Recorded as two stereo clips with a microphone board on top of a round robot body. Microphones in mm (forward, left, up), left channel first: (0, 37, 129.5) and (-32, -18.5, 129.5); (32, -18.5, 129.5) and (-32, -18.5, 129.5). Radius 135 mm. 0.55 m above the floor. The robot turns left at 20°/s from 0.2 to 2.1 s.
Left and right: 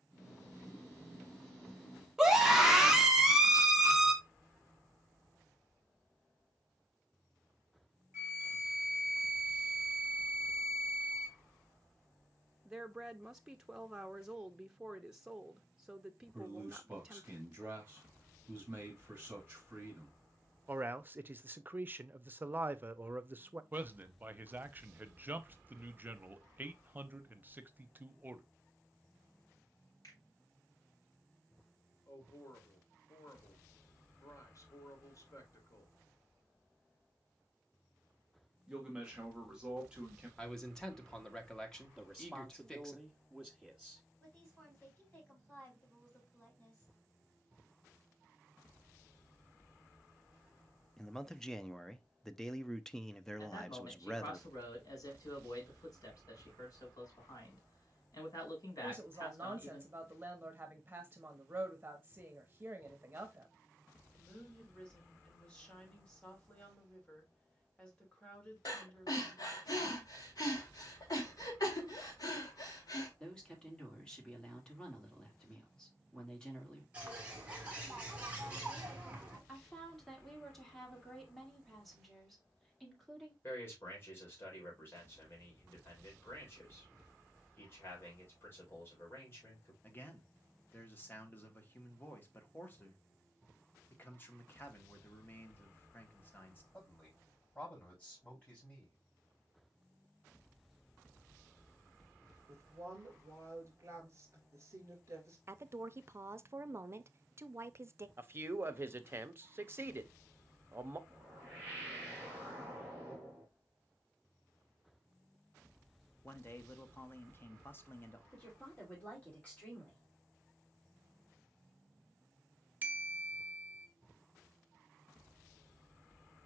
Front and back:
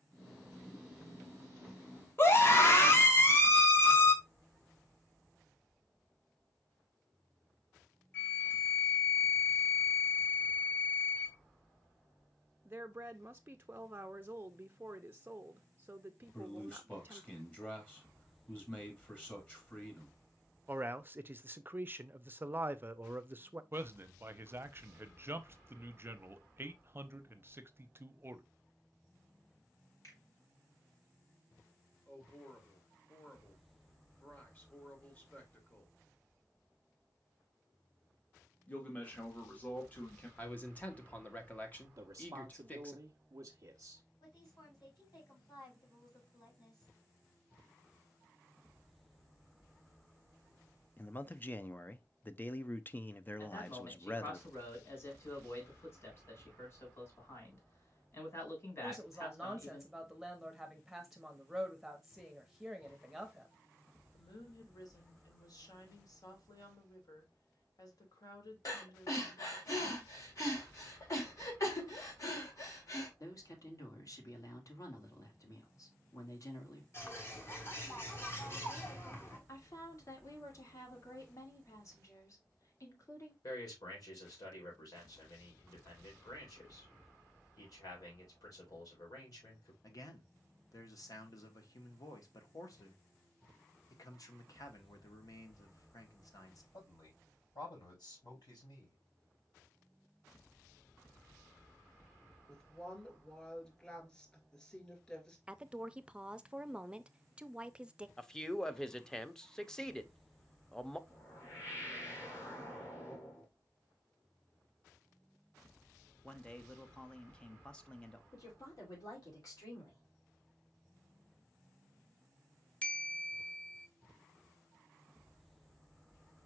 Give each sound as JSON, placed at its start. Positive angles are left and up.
{"t": 2.2, "sound": "a scream", "azimuth_deg": -40, "distance_m": 1.4}
{"t": 8.1, "sound": "a flute", "azimuth_deg": -70, "distance_m": 1.5}
{"t": 12.7, "sound": "a woman speaking", "azimuth_deg": 165, "distance_m": 0.7}
{"t": 16.3, "sound": "a man speaking", "azimuth_deg": -65, "distance_m": 2.0}
{"t": 20.7, "sound": "a man speaking", "azimuth_deg": -150, "distance_m": 0.7}
{"t": 23.7, "sound": "a man speaking", "azimuth_deg": -160, "distance_m": 0.9}
{"t": 30.0, "sound": "a finger snap", "azimuth_deg": 30, "distance_m": 3.5}
{"t": 32.1, "sound": "a man speaking", "azimuth_deg": 60, "distance_m": 1.9}
{"t": 38.7, "sound": "a man speaking", "azimuth_deg": -50, "distance_m": 1.4}
{"t": 40.4, "sound": "a man speaking", "azimuth_deg": -10, "distance_m": 1.3}
{"t": 42.0, "sound": "a man speaking", "azimuth_deg": 155, "distance_m": 1.0}
{"t": 44.2, "sound": "a woman speaking", "azimuth_deg": -10, "distance_m": 4.5}
{"t": 51.0, "sound": "a man speaking", "azimuth_deg": -15, "distance_m": 0.7}
{"t": 53.4, "sound": "a man speaking", "azimuth_deg": 45, "distance_m": 3.5}
{"t": 58.8, "sound": "a woman speaking", "azimuth_deg": -95, "distance_m": 1.2}
{"t": 64.1, "sound": "a woman speaking", "azimuth_deg": -15, "distance_m": 2.0}
{"t": 68.7, "sound": "breathing", "azimuth_deg": 35, "distance_m": 1.9}
{"t": 73.2, "sound": "a man speaking", "azimuth_deg": -15, "distance_m": 2.0}
{"t": 76.9, "sound": "a bird", "azimuth_deg": -50, "distance_m": 1.6}
{"t": 79.5, "sound": "a woman speaking", "azimuth_deg": -25, "distance_m": 2.5}
{"t": 83.4, "sound": "a man speaking", "azimuth_deg": 10, "distance_m": 3.0}
{"t": 89.8, "sound": "a man speaking", "azimuth_deg": 5, "distance_m": 1.6}
{"t": 96.7, "sound": "a man speaking", "azimuth_deg": -10, "distance_m": 4.5}
{"t": 102.5, "sound": "a woman speaking", "azimuth_deg": -75, "distance_m": 2.5}
{"t": 105.5, "sound": "a woman speaking", "azimuth_deg": -115, "distance_m": 0.7}
{"t": 108.2, "sound": "a man speaking", "azimuth_deg": -80, "distance_m": 0.8}
{"t": 111.1, "sound": "a whoosh", "azimuth_deg": -50, "distance_m": 2.0}
{"t": 116.2, "sound": "a man speaking", "azimuth_deg": 60, "distance_m": 1.0}
{"t": 118.3, "sound": "a woman speaking", "azimuth_deg": -5, "distance_m": 2.5}
{"t": 122.8, "sound": "a bell", "azimuth_deg": -65, "distance_m": 1.0}